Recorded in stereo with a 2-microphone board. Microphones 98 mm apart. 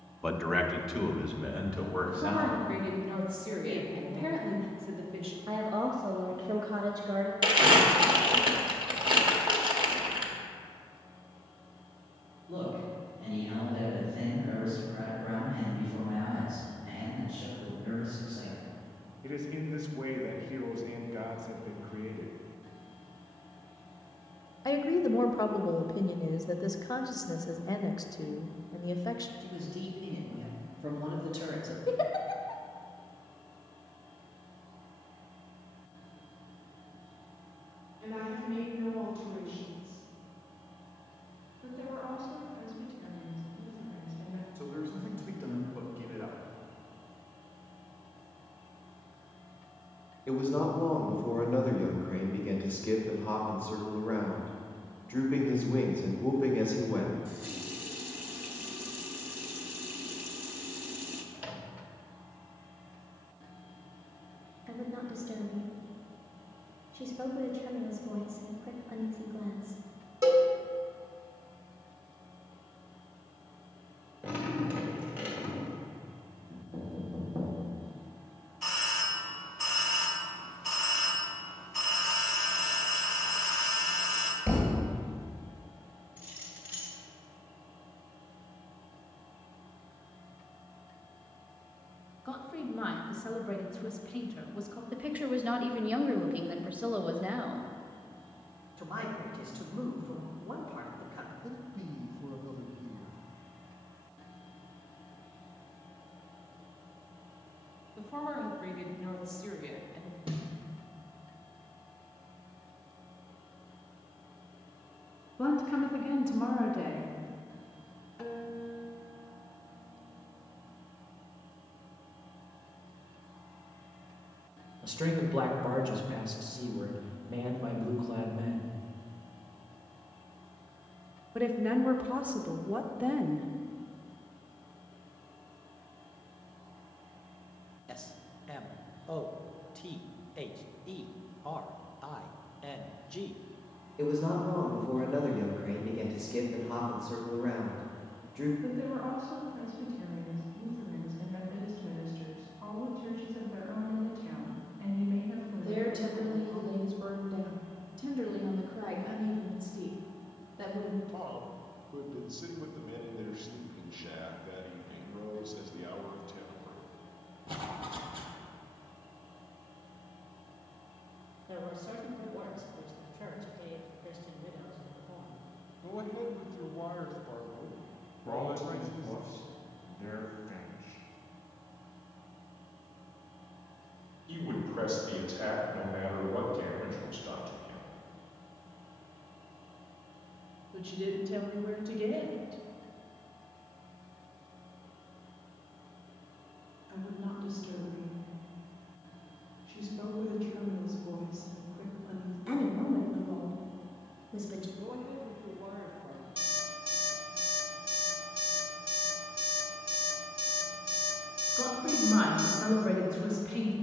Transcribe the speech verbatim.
but directing two of his men to work south. I have also learned from cottage garden. Look, and he held out a thin, aristocratic brown hand before my eyes, a hand that shook with nervous excitement. It is in this way that heroes and gods have been created. I agree the more probable opinion is that this consciousness is annexed to, and the affection. He was deep in it when, from one of the turrets of... And I have made no alterations. But there were also Presbyterians, Lutherans, and... So there's nothing to be done but give it up. It was not long before another young crane began to skip and hop and circle around, drooping his wings and whooping as he went. I would not disturb you. She spoke with a tremulous voice and a quick, uneasy glance. Gottfried Mind, the celebrated Swiss painter, was called... The picture was not even younger looking than Priscilla was now. To migrate is to move from one part of the country. Let it be for another year. The former had raided North Syria and... Blunt cometh again tomorrow day. A string of black barges passed seaward, manned by blue-clad men. But if none were possible, what then? S M O T H E R I N G. It was not long before another young crane began to skip and hop and circle around. Drew. But there were also Presbyterians, Lutherans, and Methodist ministers, all with churches of their own in the town, and you may have heard. There tenderly he laid his burden down, tenderly on the crag, uneven and steep. That would have been Tom, who had been sitting with the men in their sleeping shack that evening, rose as the hour of ten approached. There were certain rewards which the church gave to Christian widows in the home. Go ahead with your wires, Barlow. For all that rings plus, they're finished. He would press the attack no matter what damage was done to him. But you didn't tell me where to get it. I would not disturb you. She spoke with a tremulous voice and a quick, uneasy... Any moment, my lord, whispered she. Go ahead with your wire, Barlow. Gottfried Mind, the celebrated Swiss painter.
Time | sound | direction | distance
0.2 | a man speaking | 5° left (ahead or behind) | 0.5 m
2.1 | a woman speaking | 55° right (ahead or behind) | 1.4 m
3.7 | a woman speaking | 75° right (ahead or behind) | 1.1 m
5.5 | a woman speaking | 40° right (ahead or behind) | 0.5 m
7.4 | crumpling | 55° right (ahead or behind) | 0.7 m
12.5 | a man speaking | 75° right (ahead or behind) | 3 m
19.2 | a man speaking | 40° right (ahead or behind) | 1.0 m
24.6 | a woman speaking | 40° left (ahead or behind) | 0.5 m
29.4 | a man speaking | 45° right (ahead or behind) | 2.0 m
31.9 | a giggle | 45° left (ahead or behind) | 0.6 m
38.0 | a woman speaking | 70° right (ahead or behind) | 2 m
41.6 | a woman speaking | 75° right (ahead or behind) | 2 m
44.5 | a man speaking | 20° right (ahead or behind) | 1.4 m
50.3 | a man speaking | 20° left (ahead or behind) | 0.9 m
57.2 | a running tap | 20° right (ahead or behind) | 0.7 m
61.3 | a microwave | 15° right (ahead or behind) | 0.7 m
64.7 | a woman speaking | 25° right (ahead or behind) | 1.3 m
70.2 | a cowbell | 35° right (ahead or behind) | 1.0 m
74.2 | dripping | 15° right (ahead or behind) | 1.5 m
76.5 | knocking | 50° right (ahead or behind) | 1.7 m
78.6 | a doorbell | 5° left (ahead or behind) | 1.1 m
84.5 | a thud | 25° right (ahead or behind) | 2.5 m
86.2 | keys jangling | 15° right (ahead or behind) | 1.0 m
92.2 | a woman speaking | 10° left (ahead or behind) | 0.9 m
94.9 | a woman speaking | 15° right (ahead or behind) | 0.6 m
98.8 | a man speaking | 60° right (ahead or behind) | 1.5 m
101.4 | a man speaking | 35° right (ahead or behind) | 0.7 m
108.0 | a woman speaking | 5° left (ahead or behind) | 0.8 m
110.3 | a snare drum | 65° right (ahead or behind) | 1.0 m
115.4 | a woman speaking | 5° left (ahead or behind) | 1.3 m
118.2 | a guitar | 5° left (ahead or behind) | 1.0 m
124.8 | a man speaking | 45° right (ahead or behind) | 1.1 m
131.3 | a woman speaking | 15° right (ahead or behind) | 0.5 m
137.9 | a man speaking | 10° left (ahead or behind) | 0.6 m
144.0 | a man speaking | 5° right (ahead or behind) | 0.9 m
148.6 | a woman speaking | 35° right (ahead or behind) | 1.2 m
155.6 | a woman speaking | 55° right (ahead or behind) | 1.3 m
161.1 | a man speaking | 50° right (ahead or behind) | 0.9 m
167.5 | a zipper | 65° right (ahead or behind) | 0.9 m
171.5 | a man speaking | 55° right (ahead or behind) | 1.6 m
175.8 | a man speaking | 40° left (ahead or behind) | 0.7 m
178.2 | a man speaking | 30° left (ahead or behind) | 1.1 m
184.3 | a man speaking | 70° right (ahead or behind) | 2.5 m
190.7 | a woman speaking | 75° right (ahead or behind) | 1.4 m
196.9 | a woman speaking | 70° right (ahead or behind) | 2.5 m
202.5 | a woman speaking | 5° right (ahead or behind) | 1.5 m
204.8 | a man speaking | 65° right (ahead or behind) | 0.7 m
206.4 | an alarm clock | 65° right (ahead or behind) | 0.8 m
211.6 | a woman speaking | 15° right (ahead or behind) | 2.5 m